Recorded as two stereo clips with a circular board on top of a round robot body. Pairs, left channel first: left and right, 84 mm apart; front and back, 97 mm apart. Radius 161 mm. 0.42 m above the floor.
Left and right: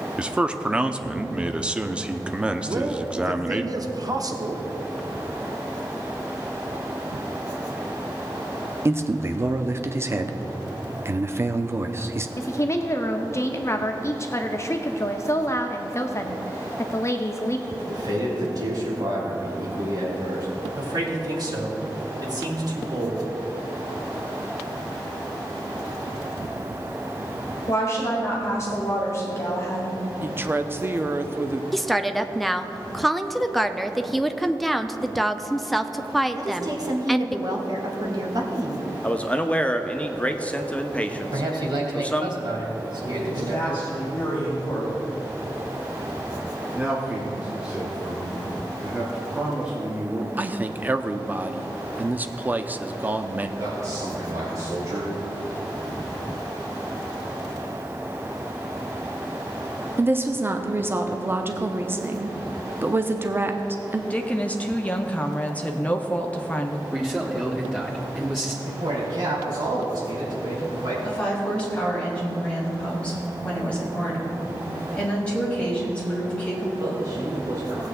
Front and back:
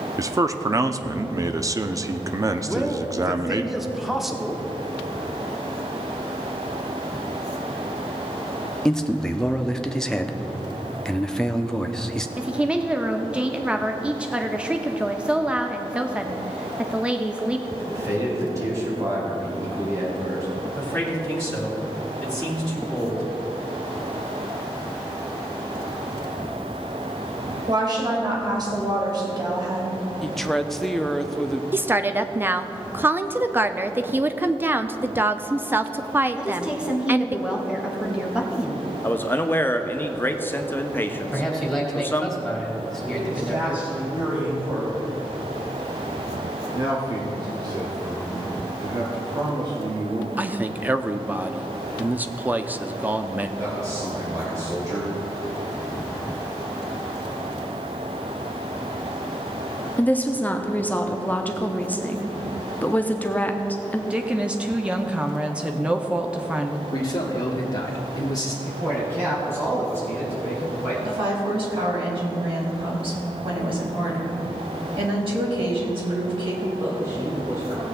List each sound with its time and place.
0.2 s a man speaking: 160° right, 0.8 m
2.6 s a man speaking: 90° right, 1.4 m
8.8 s a man speaking: 80° right, 0.9 m
12.4 s a woman speaking: 110° left, 0.9 m
17.8 s a man speaking: 125° right, 3.5 m
20.7 s a man speaking: 75° right, 2.5 m
27.7 s a woman speaking: 140° left, 2 m
30.2 s a woman speaking: 85° right, 0.9 m
31.7 s a woman speaking: straight behind, 0.7 m
36.4 s a woman speaking: 105° right, 2 m
39.0 s a man speaking: 35° left, 1.0 m
41.3 s a man speaking: 85° right, 3.5 m
43.1 s a man speaking: 150° left, 3 m
46.7 s a man speaking: 160° right, 2.0 m
50.4 s a man speaking: 130° right, 0.8 m
53.6 s a man speaking: 130° right, 3 m
60.0 s a woman speaking: 55° right, 1.0 m
64.1 s a woman speaking: 125° left, 0.9 m
66.9 s a man speaking: 5° left, 1.8 m
68.6 s a man speaking: 125° right, 4 m
71.0 s a woman speaking: 165° left, 4 m
76.8 s a man speaking: 125° right, 2.5 m